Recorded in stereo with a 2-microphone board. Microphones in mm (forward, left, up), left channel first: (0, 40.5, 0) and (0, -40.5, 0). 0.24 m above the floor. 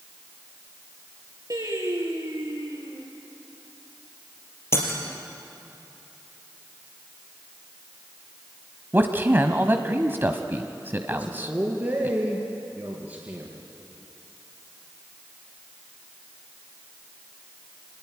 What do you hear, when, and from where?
1.5 s singing: 50° right (ahead or behind), 5 m
4.7 s breaking glass: 35° left (ahead or behind), 4 m
8.9 s a man speaking: 25° right (ahead or behind), 1.2 m
11.1 s a man speaking: 20° right (ahead or behind), 3.5 m